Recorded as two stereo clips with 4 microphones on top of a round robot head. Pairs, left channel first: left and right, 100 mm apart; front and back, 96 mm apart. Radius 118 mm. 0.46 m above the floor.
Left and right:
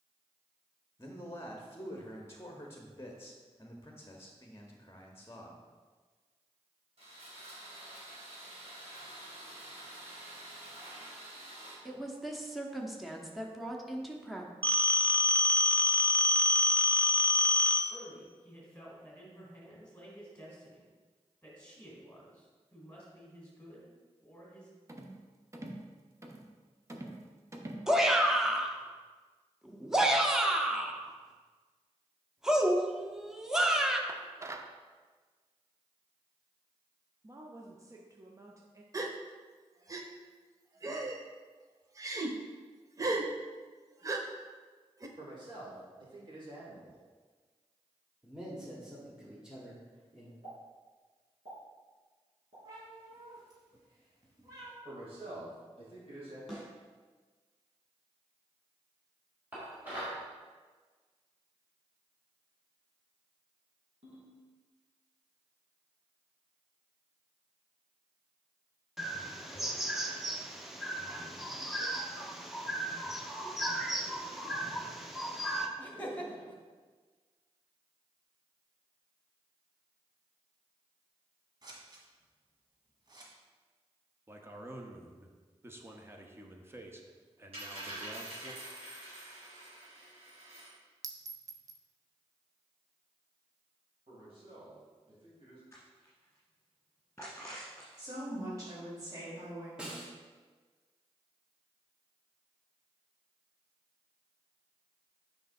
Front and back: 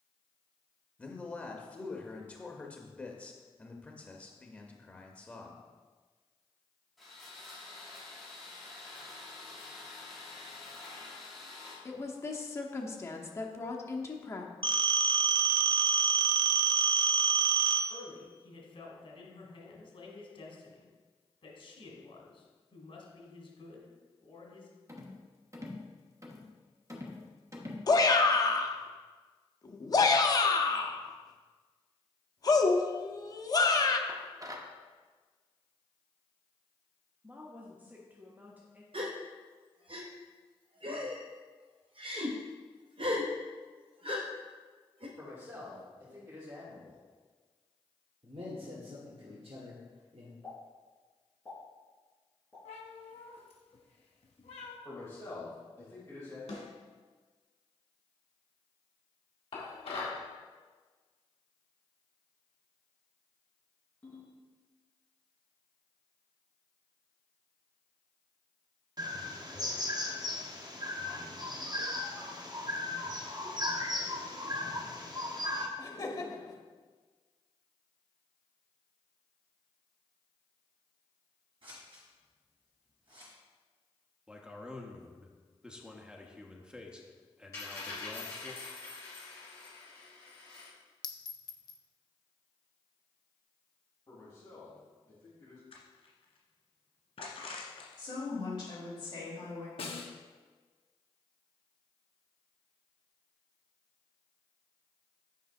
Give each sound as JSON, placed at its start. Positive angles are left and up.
{"t": 1.0, "sound": "a man speaking", "azimuth_deg": 60, "distance_m": 0.9}
{"t": 7.0, "sound": "sawing", "azimuth_deg": -90, "distance_m": 3.0}
{"t": 11.8, "sound": "a woman speaking", "azimuth_deg": -5, "distance_m": 1.0}
{"t": 14.6, "sound": "a phone ringing", "azimuth_deg": 165, "distance_m": 0.8}
{"t": 17.9, "sound": "a man speaking", "azimuth_deg": 10, "distance_m": 2.0}
{"t": 24.9, "sound": "a rattle", "azimuth_deg": -140, "distance_m": 1.0}
{"t": 27.9, "sound": "a shout", "azimuth_deg": -10, "distance_m": 0.9}
{"t": 34.1, "sound": "dishes clattering", "azimuth_deg": -145, "distance_m": 0.7}
{"t": 37.2, "sound": "a woman speaking", "azimuth_deg": -120, "distance_m": 0.8}
{"t": 38.9, "sound": "a gasp", "azimuth_deg": -150, "distance_m": 0.8}
{"t": 45.2, "sound": "a man speaking", "azimuth_deg": -120, "distance_m": 2.5}
{"t": 48.2, "sound": "a man speaking", "azimuth_deg": -170, "distance_m": 1.6}
{"t": 50.4, "sound": "a pop", "azimuth_deg": -65, "distance_m": 3.0}
{"t": 52.6, "sound": "a cat meowing", "azimuth_deg": -30, "distance_m": 0.8}
{"t": 54.9, "sound": "a man speaking", "azimuth_deg": -60, "distance_m": 2.5}
{"t": 56.5, "sound": "a snare drum", "azimuth_deg": 0, "distance_m": 1.7}
{"t": 59.5, "sound": "dishes clattering", "azimuth_deg": -15, "distance_m": 2.0}
{"t": 64.0, "sound": "a ringtone", "azimuth_deg": -75, "distance_m": 3.0}
{"t": 69.0, "sound": "a bird", "azimuth_deg": -175, "distance_m": 1.0}
{"t": 75.8, "sound": "laughter", "azimuth_deg": 20, "distance_m": 1.3}
{"t": 81.6, "sound": "scissors", "azimuth_deg": -140, "distance_m": 1.6}
{"t": 84.3, "sound": "a man speaking", "azimuth_deg": -115, "distance_m": 0.9}
{"t": 87.5, "sound": "a dropped coin", "azimuth_deg": -60, "distance_m": 3.0}
{"t": 91.0, "sound": "a clink", "azimuth_deg": -40, "distance_m": 0.5}
{"t": 94.1, "sound": "a man speaking", "azimuth_deg": -55, "distance_m": 3.0}
{"t": 95.7, "sound": "crushing", "azimuth_deg": 20, "distance_m": 1.8}
{"t": 98.0, "sound": "a woman speaking", "azimuth_deg": -35, "distance_m": 3.0}
{"t": 99.8, "sound": "a snare drum", "azimuth_deg": -10, "distance_m": 0.9}